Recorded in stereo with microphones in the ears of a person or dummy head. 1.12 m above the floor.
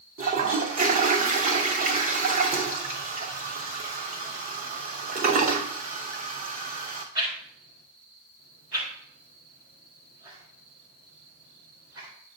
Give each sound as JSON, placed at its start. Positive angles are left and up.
{"t": 0.2, "sound": "a toilet flushing", "side_deg": -40, "distance_m": 0.7}
{"t": 7.2, "sound": "a whoosh", "side_deg": -20, "distance_m": 1.5}